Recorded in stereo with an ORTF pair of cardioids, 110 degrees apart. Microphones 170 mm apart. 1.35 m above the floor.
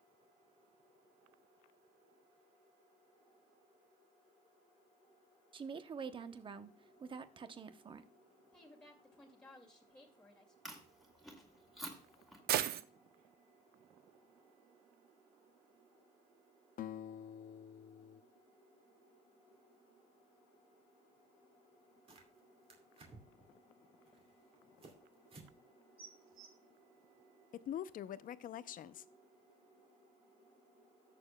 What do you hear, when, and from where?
5.5 s a woman speaking: 30° right, 0.9 m
8.5 s a woman speaking: 5° left, 2 m
10.7 s chewing: straight ahead, 2.5 m
12.5 s a gunshot: 65° right, 0.7 m
16.8 s a guitar: 55° left, 0.6 m
22.1 s tearing paper: 35° right, 2.5 m
26.0 s dishes clattering: 60° right, 6.5 m
27.5 s a woman speaking: 55° left, 0.6 m